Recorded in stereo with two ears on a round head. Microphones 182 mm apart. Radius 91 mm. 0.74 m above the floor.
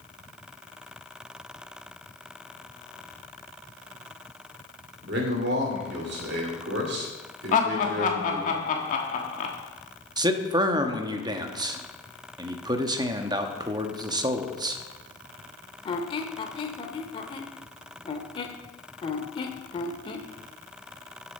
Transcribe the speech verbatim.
Ring along, you'll say, of course. Sit firm when you dance. And he put his hand out towards the soles.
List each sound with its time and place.
5.0 s a man speaking: 60° right (ahead or behind), 3 m
7.5 s laughter: 40° left (ahead or behind), 1.4 m
10.2 s a man speaking: 20° right (ahead or behind), 0.9 m
15.8 s a squeak: 25° left (ahead or behind), 0.8 m